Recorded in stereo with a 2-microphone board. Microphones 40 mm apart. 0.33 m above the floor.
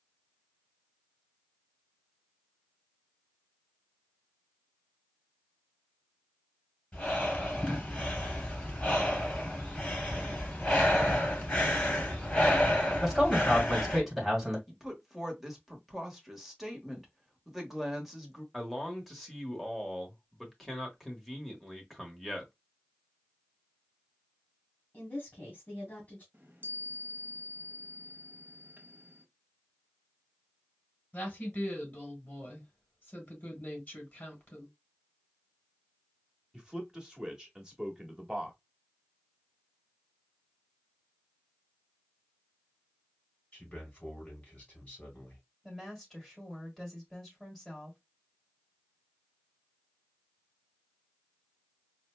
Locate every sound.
6.9 s breathing: 30° left (ahead or behind), 3 m
13.0 s a man speaking: 5° right (ahead or behind), 1.8 m
14.7 s a woman speaking: 5° right (ahead or behind), 1.0 m
18.5 s a man speaking: centre (ahead or behind), 1.0 m
24.9 s a woman speaking: 40° left (ahead or behind), 2 m
26.3 s a chime: 50° right (ahead or behind), 0.9 m
31.1 s a woman speaking: 30° left (ahead or behind), 3 m
36.5 s a man speaking: 20° right (ahead or behind), 1.1 m
43.5 s a man speaking: 30° left (ahead or behind), 3 m
45.6 s a woman speaking: 5° left (ahead or behind), 1.9 m